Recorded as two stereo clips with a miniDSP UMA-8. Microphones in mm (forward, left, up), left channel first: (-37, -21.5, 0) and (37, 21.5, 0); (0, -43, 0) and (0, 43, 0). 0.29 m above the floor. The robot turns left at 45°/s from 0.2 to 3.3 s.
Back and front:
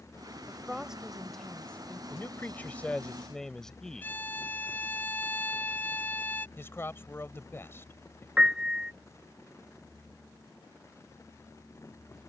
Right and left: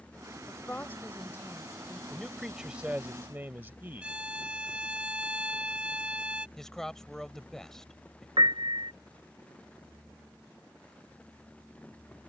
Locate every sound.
0.5 s a woman speaking: 30° right; by 2.0 s 100° right
2.1 s a man speaking: 175° right; by 4.1 s 130° left
4.0 s a violin: 160° left
6.6 s a man speaking: 170° right
8.4 s a piano: 110° left